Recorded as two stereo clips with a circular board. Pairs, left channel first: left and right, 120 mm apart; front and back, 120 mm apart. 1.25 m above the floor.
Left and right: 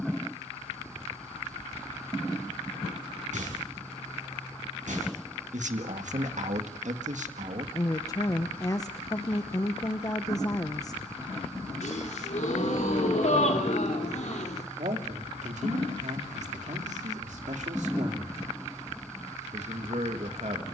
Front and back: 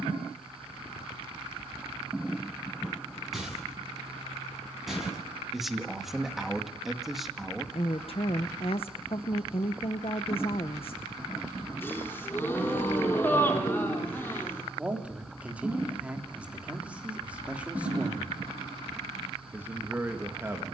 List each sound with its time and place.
3.3 s a rattle: 90° right, 7 m
5.5 s a man speaking: 90° right, 1.9 m
7.8 s a woman speaking: 30° left, 1.0 m
11.8 s a gasp: 75° left, 3 m
14.8 s a man speaking: 100° right, 3 m
19.5 s a man speaking: 110° right, 2 m